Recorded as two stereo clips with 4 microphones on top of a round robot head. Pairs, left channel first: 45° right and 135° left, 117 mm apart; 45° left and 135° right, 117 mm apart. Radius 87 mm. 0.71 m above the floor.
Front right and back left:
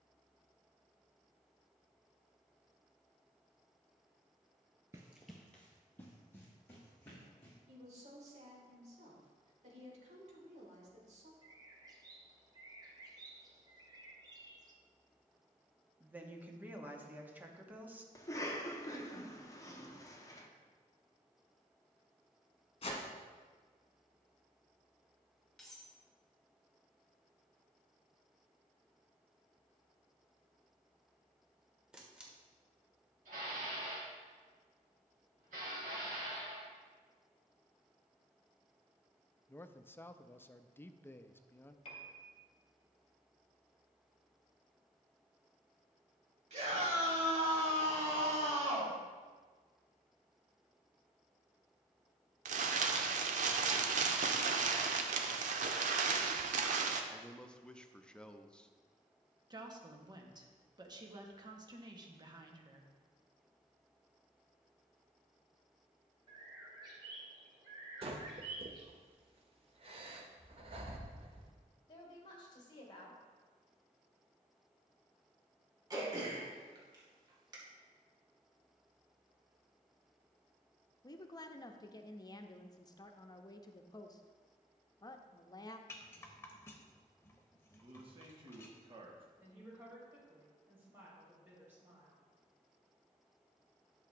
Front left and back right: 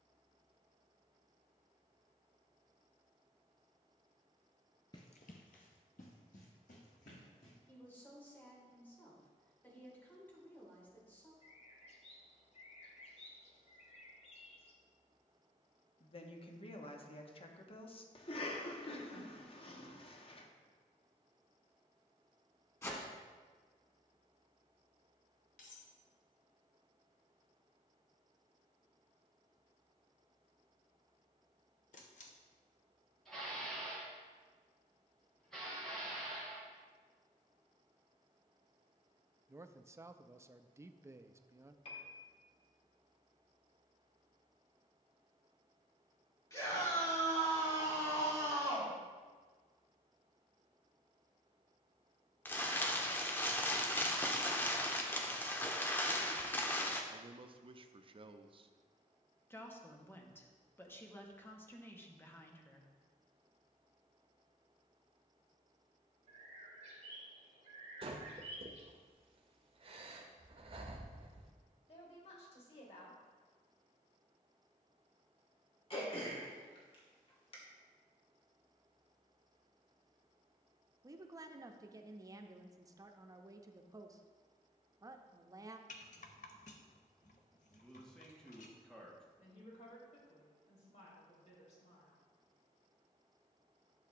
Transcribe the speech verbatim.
He was so sad himself that he had come to realize that so Then you can realize the exchequer bills. North and south of us are deep bays beyond. They must wish for shells. Jocelyn went, but she left consternation behind her. There will be much to see about. We were glad enough to get in the ambulance and start on our way to the post. But, alas... We'll do the same too with Picard. And he recovered quickly and smiled a bitter smile.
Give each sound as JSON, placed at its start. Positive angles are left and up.
{"t": 4.9, "sound": "running footsteps", "azimuth_deg": 85, "distance_m": 0.7}
{"t": 7.7, "sound": "a woman speaking", "azimuth_deg": 115, "distance_m": 3.0}
{"t": 11.4, "sound": "a bird", "azimuth_deg": 80, "distance_m": 1.2}
{"t": 16.0, "sound": "a woman speaking", "azimuth_deg": 65, "distance_m": 1.2}
{"t": 18.1, "sound": "a cough", "azimuth_deg": 15, "distance_m": 1.5}
{"t": 22.8, "sound": "a whoosh", "azimuth_deg": -20, "distance_m": 1.7}
{"t": 25.6, "sound": "cutlery clinking", "azimuth_deg": 45, "distance_m": 1.5}
{"t": 31.9, "sound": "a camera shutter", "azimuth_deg": 55, "distance_m": 1.4}
{"t": 33.2, "sound": "dishes clattering", "azimuth_deg": 130, "distance_m": 4.0}
{"t": 39.5, "sound": "a man speaking", "azimuth_deg": -95, "distance_m": 0.5}
{"t": 41.9, "sound": "a piano", "azimuth_deg": 0, "distance_m": 1.4}
{"t": 46.5, "sound": "a scream", "azimuth_deg": 105, "distance_m": 4.0}
{"t": 52.5, "sound": "crumpling", "azimuth_deg": 115, "distance_m": 0.7}
{"t": 57.1, "sound": "a man speaking", "azimuth_deg": -120, "distance_m": 0.7}
{"t": 59.5, "sound": "a woman speaking", "azimuth_deg": 105, "distance_m": 1.4}
{"t": 66.3, "sound": "a bird", "azimuth_deg": -170, "distance_m": 3.0}
{"t": 68.0, "sound": "breathing", "azimuth_deg": 180, "distance_m": 1.0}
{"t": 71.9, "sound": "a woman speaking", "azimuth_deg": 10, "distance_m": 3.0}
{"t": 75.9, "sound": "throat clearing", "azimuth_deg": 80, "distance_m": 2.5}
{"t": 81.0, "sound": "a woman speaking", "azimuth_deg": -85, "distance_m": 0.7}
{"t": 85.9, "sound": "a rattle", "azimuth_deg": 25, "distance_m": 0.6}
{"t": 87.8, "sound": "a man speaking", "azimuth_deg": 125, "distance_m": 1.6}
{"t": 89.4, "sound": "a woman speaking", "azimuth_deg": 65, "distance_m": 3.5}